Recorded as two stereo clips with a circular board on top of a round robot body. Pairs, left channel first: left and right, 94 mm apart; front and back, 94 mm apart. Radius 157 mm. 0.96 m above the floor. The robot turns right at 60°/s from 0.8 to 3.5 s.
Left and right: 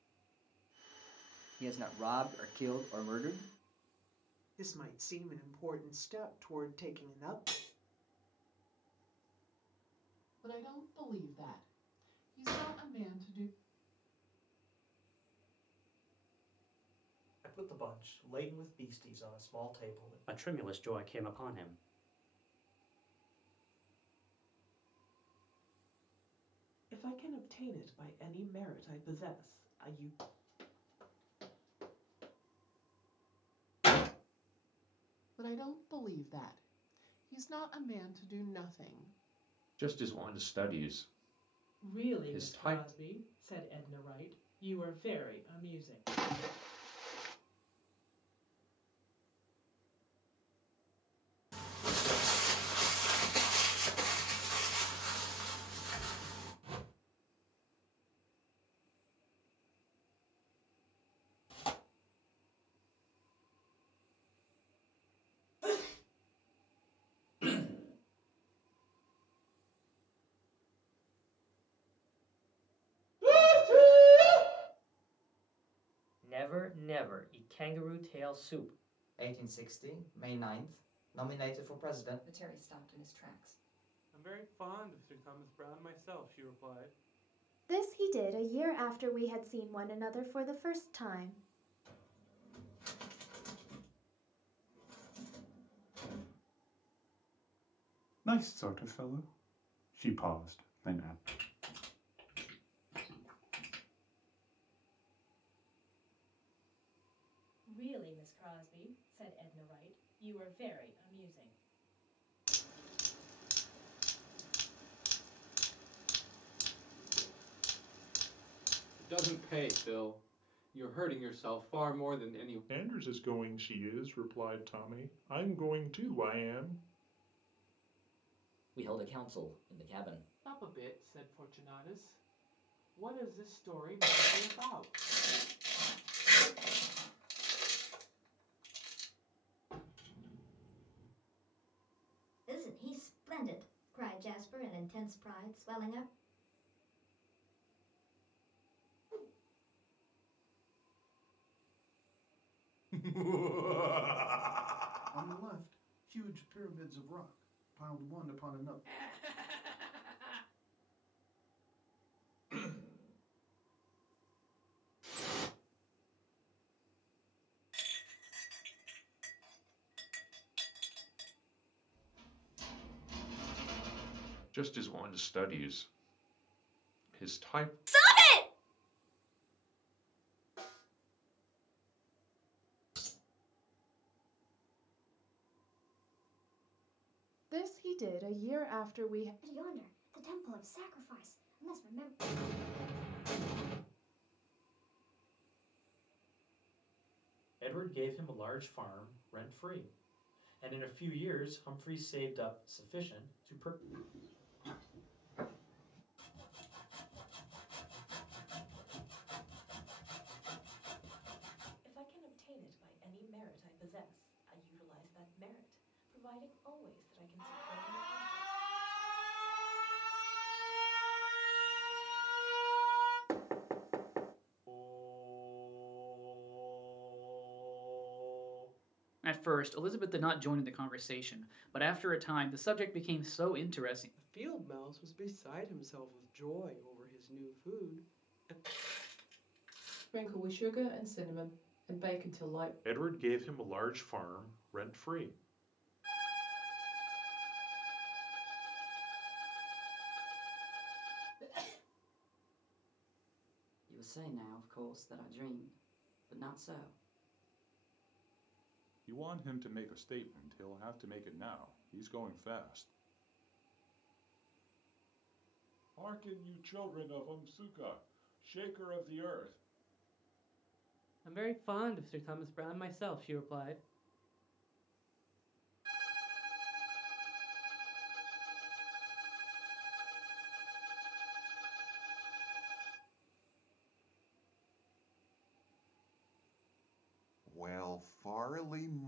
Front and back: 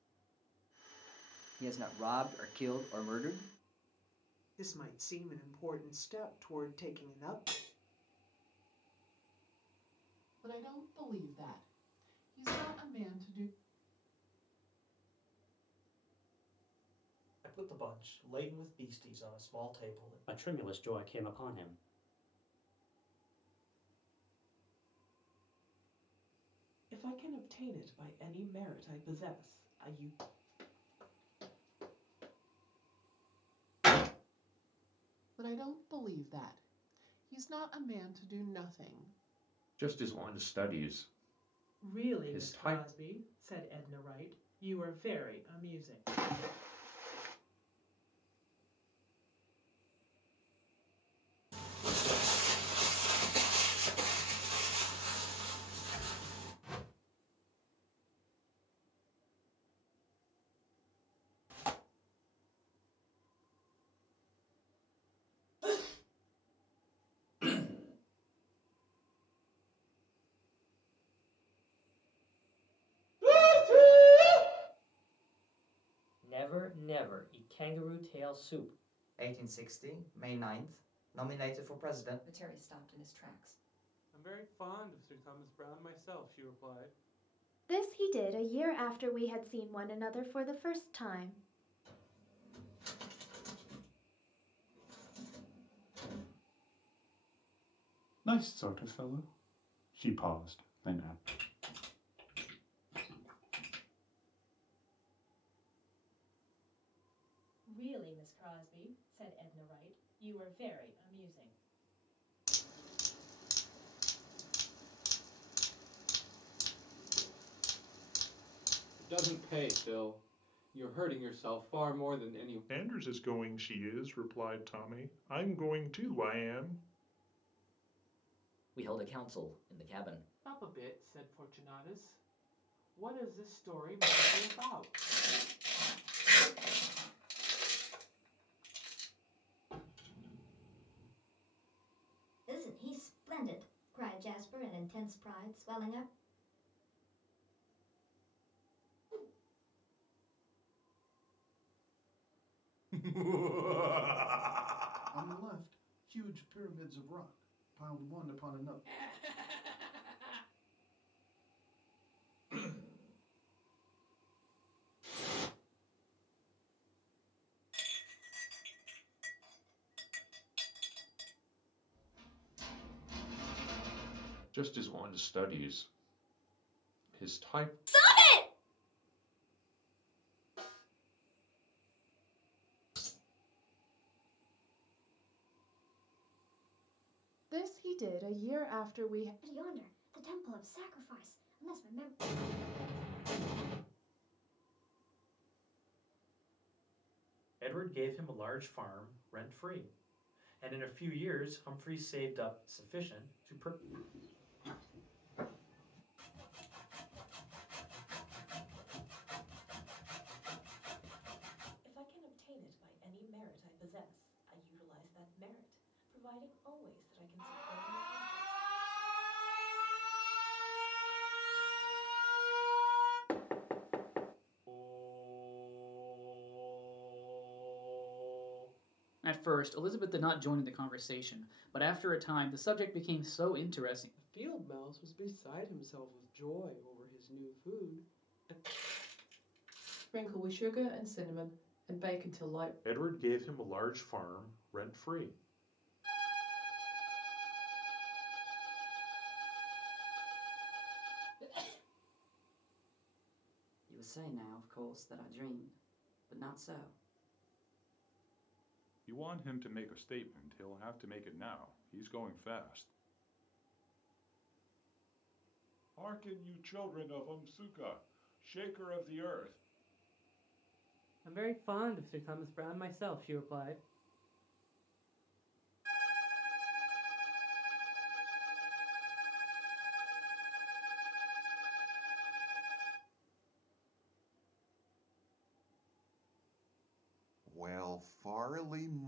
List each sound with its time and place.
1.6 s a man speaking: 165° right, 0.6 m; by 3.5 s 50° right, 0.6 m
4.6 s a woman speaking: 40° right, 0.8 m
7.5 s cutlery clinking: 140° right, 0.7 m
10.4 s a woman speaking: 135° left, 1.3 m
12.5 s a gunshot: 55° right, 0.8 m
17.4 s a man speaking: 155° left, 1.3 m
20.3 s a man speaking: 5° right, 0.6 m
26.9 s a woman speaking: 160° left, 1.0 m
30.2 s running footsteps: 115° left, 1.5 m; by 32.3 s 120° right, 1.2 m
33.8 s a door slam: 95° left, 0.5 m
35.4 s a woman speaking: 140° left, 0.6 m
39.8 s a man speaking: 125° right, 0.6 m
41.8 s a woman speaking: 120° left, 1.1 m
46.1 s a splash: straight behind, 0.7 m
51.5 s crumpling: 175° left, 0.8 m
56.6 s a whoosh: 95° right, 0.6 m
61.5 s tearing paper: 110° left, 0.8 m
65.6 s a sneeze: 150° left, 1.4 m
67.4 s throat clearing: 90° left, 0.5 m
73.2 s a scream: 130° right, 1.7 m
76.2 s a man speaking: 10° right, 0.8 m
79.2 s a man speaking: 125° left, 1.3 m
82.2 s a woman speaking: 130° right, 1.8 m
84.1 s a man speaking: 35° right, 0.8 m
87.7 s a woman speaking: 60° right, 0.8 m
91.8 s a cupboard door: 170° left, 1.0 m
98.2 s a man speaking: 30° left, 0.7 m
101.2 s a pop: 160° right, 1.0 m
107.7 s a woman speaking: 160° right, 1.9 m
112.5 s dripping: 20° left, 1.0 m
119.0 s a man speaking: straight behind, 1.4 m
122.7 s a man speaking: 90° right, 0.6 m
128.8 s a man speaking: 85° right, 0.6 m
130.4 s a woman speaking: 120° right, 0.8 m
134.0 s crushing: 140° right, 1.7 m
139.7 s a drawer: 160° right, 1.6 m
142.5 s a woman speaking: 170° right, 1.9 m
149.1 s a whoosh: 155° right, 0.7 m
152.9 s laughter: 135° left, 0.7 m
155.1 s a man speaking: 155° right, 1.1 m
158.8 s laughter: 160° right, 1.1 m
162.5 s throat clearing: 170° left, 1.1 m
165.0 s dripping: straight behind, 1.1 m
167.7 s a clink: straight behind, 1.8 m
171.9 s a rattle: 135° right, 0.7 m
174.5 s a man speaking: 175° left, 0.7 m
177.9 s a shout: 5° right, 0.7 m
180.6 s a snare drum: 155° right, 1.3 m
182.9 s a dropped coin: 50° right, 0.9 m
187.5 s a woman speaking: 140° right, 0.6 m
189.4 s a woman speaking: 145° right, 1.2 m
192.2 s an explosion: 175° right, 1.5 m
197.6 s a man speaking: 115° left, 1.2 m
203.8 s footsteps: 140° right, 1.1 m; by 206.0 s 10° right, 1.2 m
206.2 s sawing: 105° left, 1.1 m
211.8 s a woman speaking: 175° right, 2 m
217.4 s an alarm: 145° left, 1.3 m
223.3 s knocking: 65° right, 0.5 m
224.7 s singing: 145° right, 0.5 m
229.2 s a man speaking: 10° left, 0.6 m
234.2 s a woman speaking: 5° right, 0.7 m
238.6 s crushing: 175° right, 1.9 m
240.1 s a woman speaking: 135° right, 1.3 m
242.8 s a man speaking: 10° right, 0.7 m
246.0 s a violin: 160° right, 1.5 m
251.4 s a sneeze: 150° right, 0.9 m
253.9 s a man speaking: 130° right, 1.1 m
259.1 s a man speaking: 70° right, 0.5 m
266.0 s a man speaking: 80° right, 0.8 m
271.2 s a man speaking: 165° left, 0.6 m
275.9 s a violin: 120° right, 1.2 m
287.5 s a man speaking: 140° left, 0.5 m